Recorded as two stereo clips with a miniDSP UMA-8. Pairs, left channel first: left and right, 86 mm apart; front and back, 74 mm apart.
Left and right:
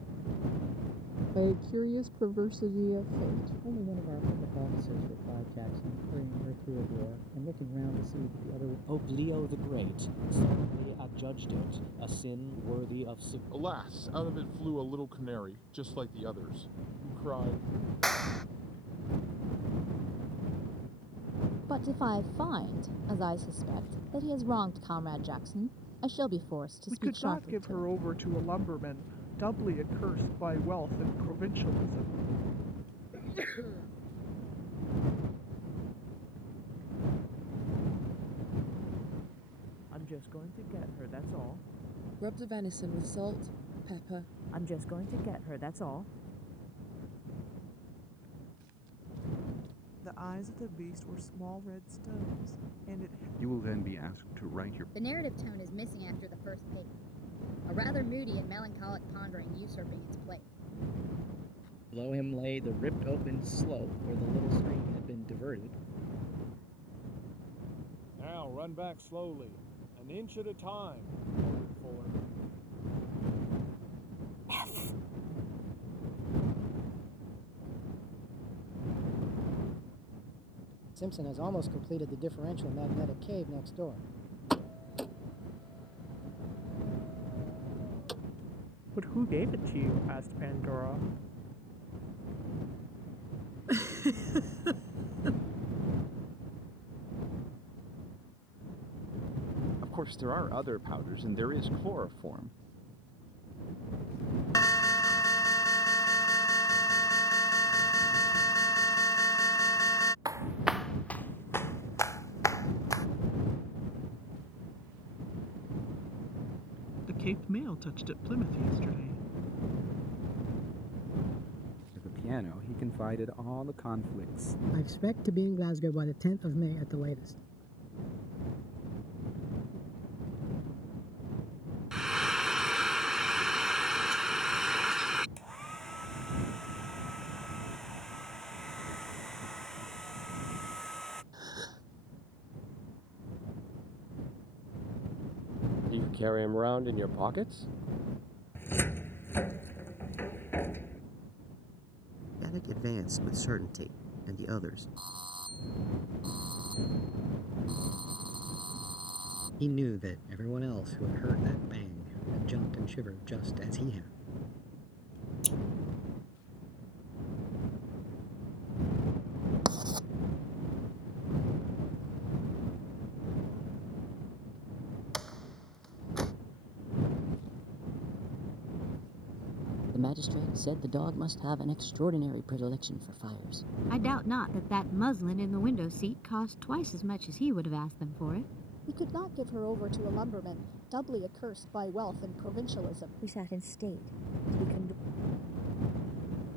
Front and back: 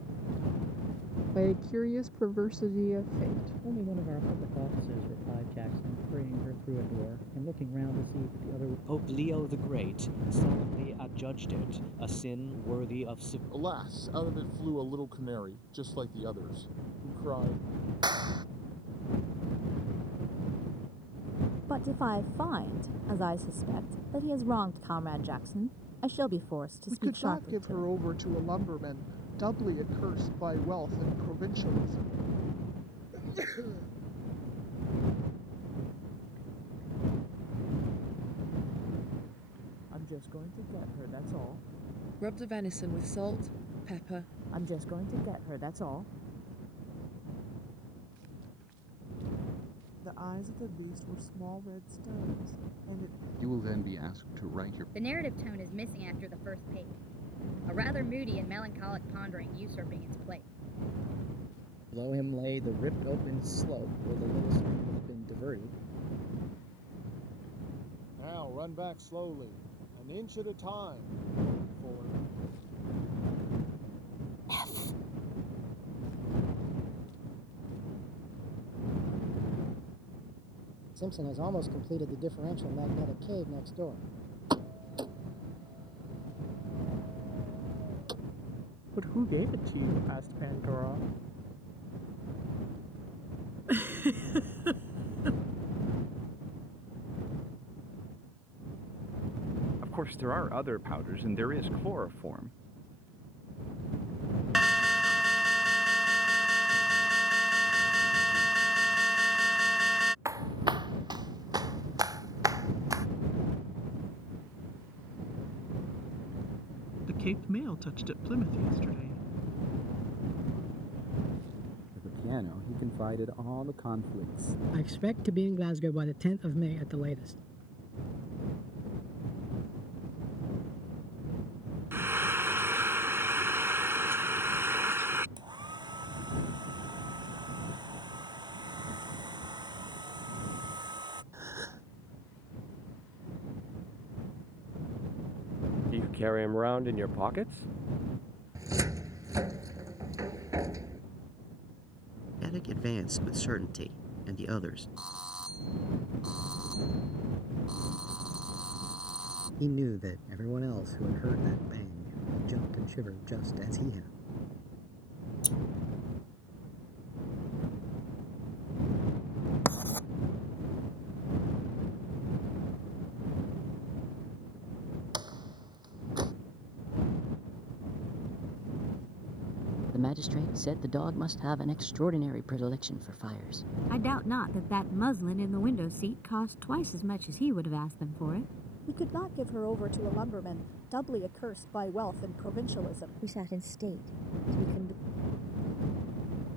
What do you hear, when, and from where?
1.4 s a woman speaking: 100° right; by 3.6 s 105° right
3.6 s a man speaking: 115° right
8.9 s a man speaking: 80° right
13.5 s a man speaking: 170° right
18.0 s a clap: 175° left
21.7 s a woman speaking: 125° right
26.9 s a woman speaking: 155° left
33.1 s a sneeze: 155° left
39.9 s a woman speaking: 160° left
42.2 s a woman speaking: 100° right
44.5 s a woman speaking: 150° left
50.0 s a woman speaking: 175° left
53.4 s a man speaking: 150° left
55.0 s a woman speaking: 110° left
61.9 s a man speaking: 165° left
68.2 s a man speaking: 155° right
74.5 s whispering: 35° right
81.0 s a man speaking: straight behind
84.5 s a pop: straight behind
89.0 s a woman speaking: 150° right
93.7 s a giggle: 130° right
99.8 s a man speaking: 115° right
104.5 s an alarm: 95° left
110.2 s footsteps: 130° right; by 113.0 s 140° left
117.1 s a woman speaking: 40° left
122.0 s a man speaking: 175° left
124.7 s a man speaking: 100° left
131.9 s frying: 170° right
135.4 s a hair dryer: 175° left
141.3 s a gasp: 130° right
145.9 s a man speaking: 120° right
148.6 s a cupboard door: 150° left
152.4 s a man speaking: 80° right
155.0 s a doorbell: 100° right
159.6 s a man speaking: 170° left
165.4 s scissors: 5° left
169.7 s writing: 65° right
175.1 s a door slam: 175° left
179.9 s a man speaking: 105° right
183.9 s a woman speaking: 30° left
188.9 s a woman speaking: 55° right
193.2 s a woman speaking: 145° left